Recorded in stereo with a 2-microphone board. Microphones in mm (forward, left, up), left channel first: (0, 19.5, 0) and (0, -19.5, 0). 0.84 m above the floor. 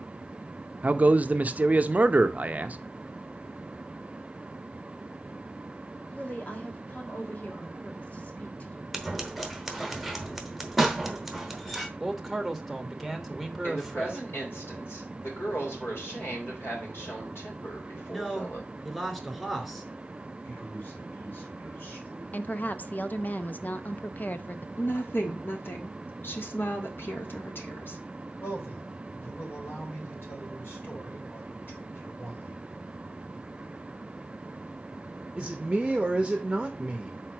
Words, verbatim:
How goes the mysterious murder? I asked. Lily, I have come over here on purpose to speak to you. Old Cardlestone began to whimper In the afresh. present instance, the girls were ashamed of having shown temper before no, Philip. He lost a hoss. And perhaps the elder man was not unprepared for the... Nothing, nothing. She smiled at Pierre through her tears. Well then, you will allow me to tell you a story while you drink your wine. Is it me or is it not me?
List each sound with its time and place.
0.8 s a man speaking: 40° right (ahead or behind), 0.5 m
6.1 s a woman speaking: 40° left (ahead or behind), 1.7 m
8.9 s scissors: centre (ahead or behind), 1.0 m
12.0 s a man speaking: 5° left (ahead or behind), 1.0 m
13.6 s a woman speaking: 75° left (ahead or behind), 3.5 m
18.1 s a man speaking: 5° left (ahead or behind), 2.0 m
20.4 s a man speaking: 65° left (ahead or behind), 3 m
22.3 s a woman speaking: 45° left (ahead or behind), 0.5 m
24.8 s a woman speaking: 65° left (ahead or behind), 1.4 m
28.4 s a man speaking: 70° left (ahead or behind), 4 m
35.4 s a man speaking: 15° right (ahead or behind), 0.8 m